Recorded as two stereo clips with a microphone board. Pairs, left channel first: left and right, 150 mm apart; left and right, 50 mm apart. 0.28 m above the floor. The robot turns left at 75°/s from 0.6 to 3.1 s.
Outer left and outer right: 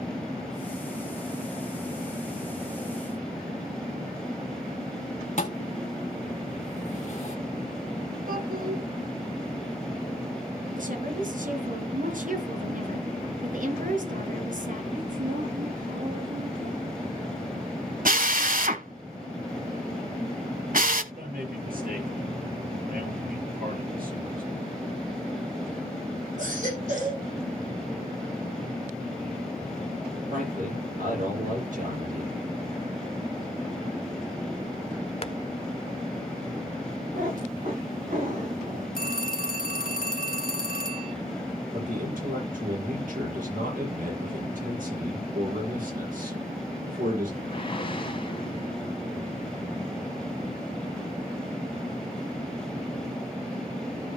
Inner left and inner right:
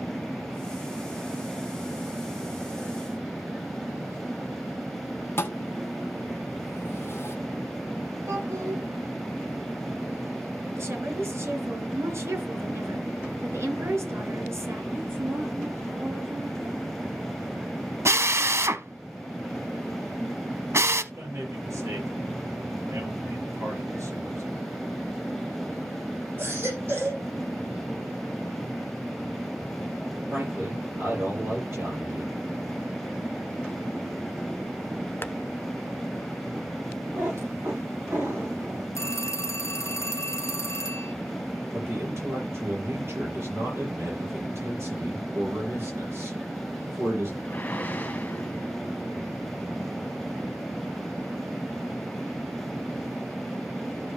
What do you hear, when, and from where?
5.4 s a thud: 50° left (ahead or behind), 1.6 m
8.3 s a child speaking: 70° right (ahead or behind), 8.5 m
10.8 s a woman speaking: 65° right (ahead or behind), 4 m
14.9 s a woman speaking: 55° right (ahead or behind), 6.5 m
18.1 s a drill: 65° right (ahead or behind), 1.0 m
21.1 s a man speaking: 70° right (ahead or behind), 6 m
26.4 s a baby crying: 55° right (ahead or behind), 8.5 m
30.3 s a man speaking: 60° right (ahead or behind), 6.5 m
35.2 s tapping: 45° left (ahead or behind), 0.7 m
37.1 s a cat meowing: 60° right (ahead or behind), 7 m
39.0 s a phone ringing: 75° left (ahead or behind), 2.0 m
41.7 s a man speaking: 60° right (ahead or behind), 7.5 m
47.4 s a whoosh: 35° left (ahead or behind), 1.6 m